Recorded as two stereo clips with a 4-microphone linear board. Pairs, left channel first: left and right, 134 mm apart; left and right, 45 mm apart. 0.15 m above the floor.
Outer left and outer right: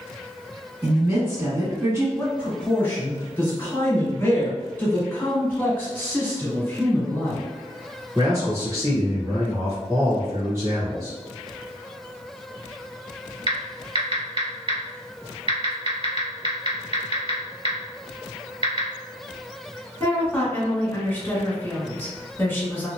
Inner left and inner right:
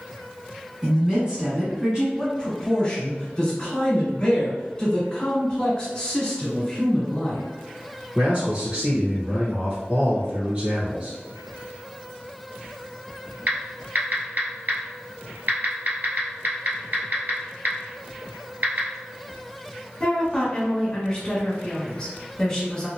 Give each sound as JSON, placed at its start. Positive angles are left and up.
{"t": 0.8, "sound": "a woman speaking", "side_deg": -25, "distance_m": 1.1}
{"t": 2.1, "sound": "a man speaking", "side_deg": 20, "distance_m": 1.6}
{"t": 8.2, "sound": "a man speaking", "side_deg": -25, "distance_m": 1.8}
{"t": 13.5, "sound": "typing on a keyboard", "side_deg": -45, "distance_m": 1.9}
{"t": 20.0, "sound": "a woman speaking", "side_deg": 15, "distance_m": 1.1}